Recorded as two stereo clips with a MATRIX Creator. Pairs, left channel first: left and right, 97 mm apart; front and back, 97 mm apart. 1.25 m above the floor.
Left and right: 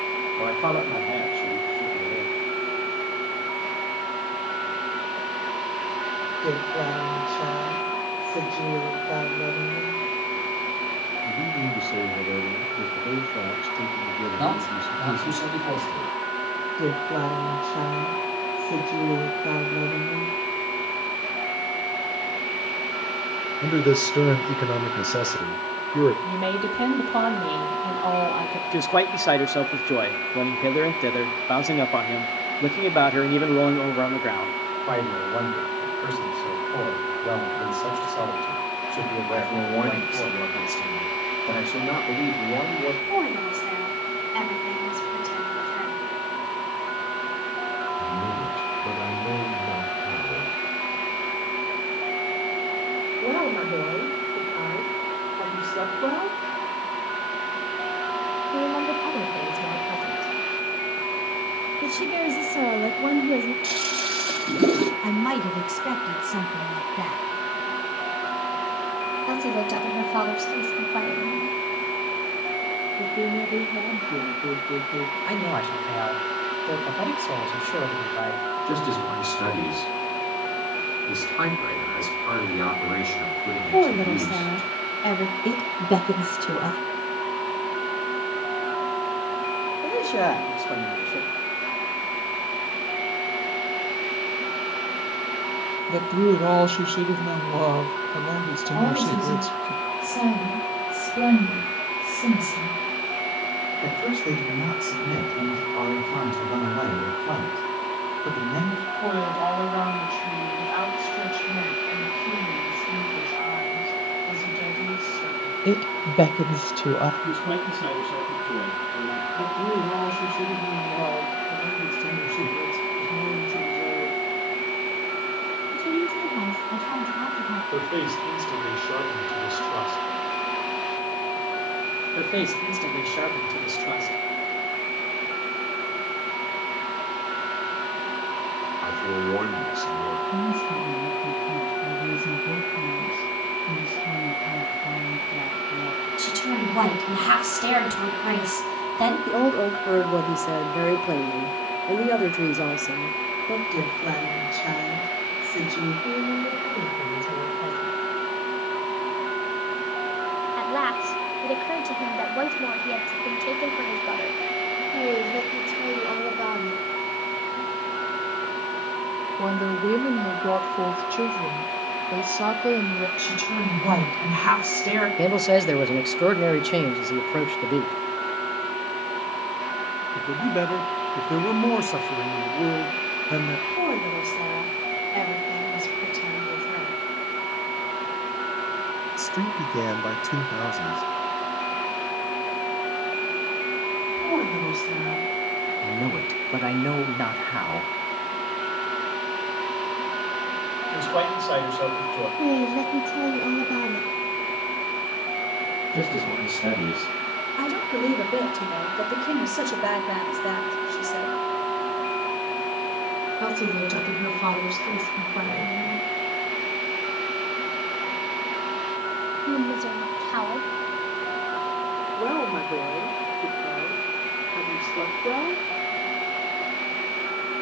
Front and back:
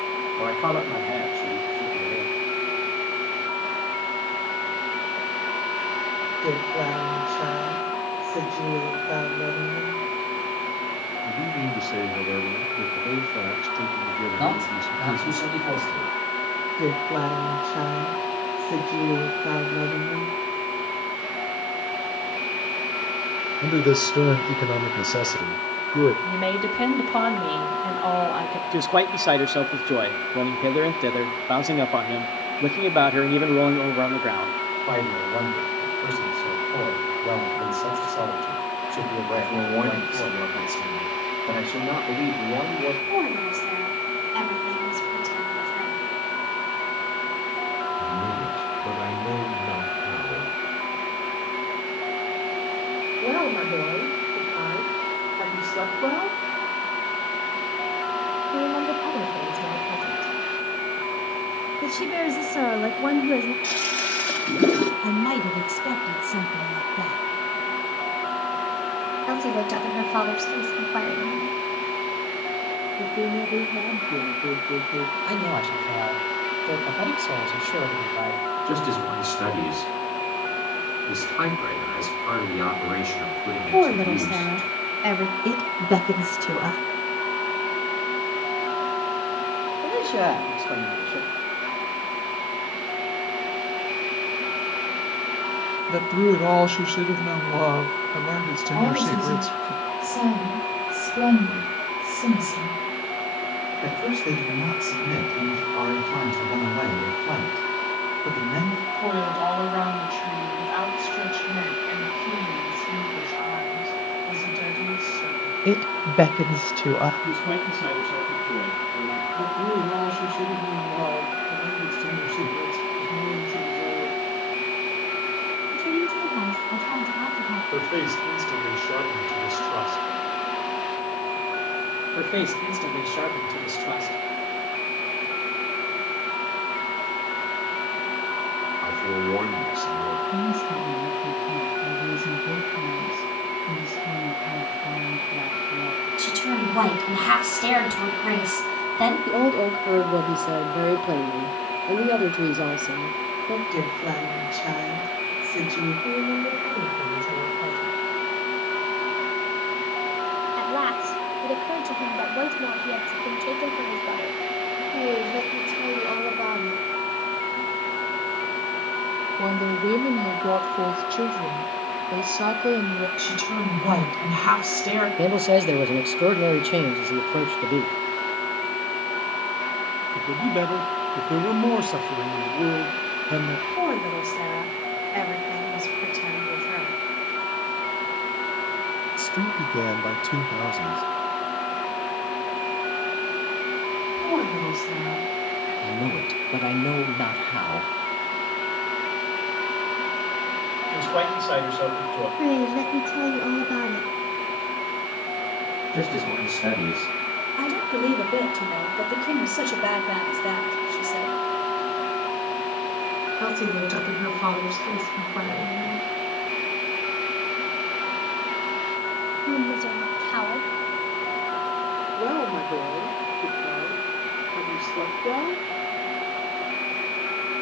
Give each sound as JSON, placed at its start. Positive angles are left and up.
{"t": 0.4, "sound": "a man speaking", "azimuth_deg": -125, "distance_m": 2.5}
{"t": 6.4, "sound": "a woman speaking", "azimuth_deg": -125, "distance_m": 4.0}
{"t": 11.2, "sound": "a man speaking", "azimuth_deg": -90, "distance_m": 2.0}
{"t": 14.4, "sound": "a man speaking", "azimuth_deg": -135, "distance_m": 7.5}
{"t": 16.8, "sound": "a woman speaking", "azimuth_deg": -105, "distance_m": 1.4}
{"t": 23.6, "sound": "a man speaking", "azimuth_deg": 20, "distance_m": 0.6}
{"t": 26.2, "sound": "a woman speaking", "azimuth_deg": -90, "distance_m": 1.8}
{"t": 28.7, "sound": "a man speaking", "azimuth_deg": 135, "distance_m": 0.6}
{"t": 34.9, "sound": "a man speaking", "azimuth_deg": -170, "distance_m": 3.0}
{"t": 39.3, "sound": "a man speaking", "azimuth_deg": 145, "distance_m": 1.8}
{"t": 43.0, "sound": "a woman speaking", "azimuth_deg": -170, "distance_m": 3.5}
{"t": 48.0, "sound": "a man speaking", "azimuth_deg": -110, "distance_m": 4.0}
{"t": 53.2, "sound": "a woman speaking", "azimuth_deg": -125, "distance_m": 3.5}
{"t": 58.5, "sound": "a woman speaking", "azimuth_deg": -175, "distance_m": 1.9}
{"t": 61.8, "sound": "a woman speaking", "azimuth_deg": -80, "distance_m": 0.9}
{"t": 63.6, "sound": "a toilet flushing", "azimuth_deg": -70, "distance_m": 0.9}
{"t": 65.0, "sound": "a woman speaking", "azimuth_deg": -5, "distance_m": 1.2}
{"t": 69.3, "sound": "a woman speaking", "azimuth_deg": -110, "distance_m": 3.0}
{"t": 73.0, "sound": "a woman speaking", "azimuth_deg": -120, "distance_m": 2.0}
{"t": 75.2, "sound": "a man speaking", "azimuth_deg": 160, "distance_m": 1.3}
{"t": 78.7, "sound": "a man speaking", "azimuth_deg": -130, "distance_m": 9.0}
{"t": 83.7, "sound": "a woman speaking", "azimuth_deg": 130, "distance_m": 1.2}
{"t": 85.5, "sound": "a woman speaking", "azimuth_deg": 120, "distance_m": 1.3}
{"t": 89.8, "sound": "a man speaking", "azimuth_deg": 145, "distance_m": 1.9}
{"t": 95.9, "sound": "a woman speaking", "azimuth_deg": -100, "distance_m": 0.9}
{"t": 98.7, "sound": "a woman speaking", "azimuth_deg": -125, "distance_m": 6.0}
{"t": 103.8, "sound": "a man speaking", "azimuth_deg": -130, "distance_m": 4.0}
{"t": 108.9, "sound": "a woman speaking", "azimuth_deg": -135, "distance_m": 5.5}
{"t": 115.7, "sound": "a woman speaking", "azimuth_deg": 75, "distance_m": 0.6}
{"t": 117.2, "sound": "a man speaking", "azimuth_deg": -115, "distance_m": 9.0}
{"t": 119.3, "sound": "a woman speaking", "azimuth_deg": 155, "distance_m": 1.2}
{"t": 125.7, "sound": "a woman speaking", "azimuth_deg": -115, "distance_m": 9.0}
{"t": 127.7, "sound": "a man speaking", "azimuth_deg": -125, "distance_m": 4.5}
{"t": 132.2, "sound": "a man speaking", "azimuth_deg": -135, "distance_m": 3.0}
{"t": 138.8, "sound": "a man speaking", "azimuth_deg": -145, "distance_m": 3.0}
{"t": 140.3, "sound": "a woman speaking", "azimuth_deg": -120, "distance_m": 8.5}
{"t": 146.2, "sound": "a woman speaking", "azimuth_deg": -135, "distance_m": 9.5}
{"t": 149.3, "sound": "a woman speaking", "azimuth_deg": 145, "distance_m": 0.8}
{"t": 153.7, "sound": "a woman speaking", "azimuth_deg": -140, "distance_m": 4.5}
{"t": 156.0, "sound": "a woman speaking", "azimuth_deg": -115, "distance_m": 5.5}
{"t": 160.6, "sound": "a woman speaking", "azimuth_deg": 170, "distance_m": 1.1}
{"t": 164.9, "sound": "a woman speaking", "azimuth_deg": -150, "distance_m": 3.5}
{"t": 169.4, "sound": "a woman speaking", "azimuth_deg": -160, "distance_m": 0.9}
{"t": 173.2, "sound": "a woman speaking", "azimuth_deg": -155, "distance_m": 4.0}
{"t": 175.2, "sound": "a man speaking", "azimuth_deg": 175, "distance_m": 0.6}
{"t": 180.2, "sound": "a man speaking", "azimuth_deg": 150, "distance_m": 0.8}
{"t": 183.7, "sound": "a woman speaking", "azimuth_deg": -110, "distance_m": 2.5}
{"t": 189.2, "sound": "a man speaking", "azimuth_deg": 30, "distance_m": 0.6}
{"t": 194.2, "sound": "a woman speaking", "azimuth_deg": -135, "distance_m": 9.5}
{"t": 195.8, "sound": "a man speaking", "azimuth_deg": -25, "distance_m": 0.7}
{"t": 200.9, "sound": "a man speaking", "azimuth_deg": -140, "distance_m": 6.0}
{"t": 202.4, "sound": "a woman speaking", "azimuth_deg": -100, "distance_m": 3.0}
{"t": 205.9, "sound": "a man speaking", "azimuth_deg": -120, "distance_m": 6.5}
{"t": 207.6, "sound": "a woman speaking", "azimuth_deg": -140, "distance_m": 3.0}
{"t": 213.4, "sound": "a woman speaking", "azimuth_deg": -110, "distance_m": 4.5}
{"t": 219.5, "sound": "a woman speaking", "azimuth_deg": -40, "distance_m": 0.7}
{"t": 222.2, "sound": "a woman speaking", "azimuth_deg": -165, "distance_m": 3.0}